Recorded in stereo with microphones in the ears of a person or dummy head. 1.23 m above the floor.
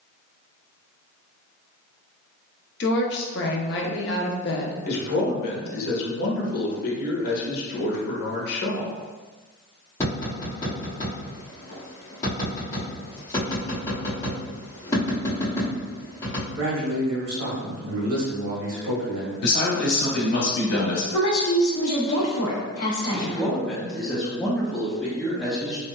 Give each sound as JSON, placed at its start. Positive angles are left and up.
{"t": 2.8, "sound": "a woman speaking", "side_deg": 55, "distance_m": 0.6}
{"t": 4.8, "sound": "a man speaking", "side_deg": 55, "distance_m": 1.0}
{"t": 10.0, "sound": "tapping", "side_deg": 20, "distance_m": 1.6}
{"t": 16.6, "sound": "a man speaking", "side_deg": -80, "distance_m": 1.2}
{"t": 19.4, "sound": "a man speaking", "side_deg": 55, "distance_m": 1.0}
{"t": 21.1, "sound": "a woman speaking", "side_deg": 70, "distance_m": 0.7}
{"t": 23.1, "sound": "a man speaking", "side_deg": 5, "distance_m": 0.7}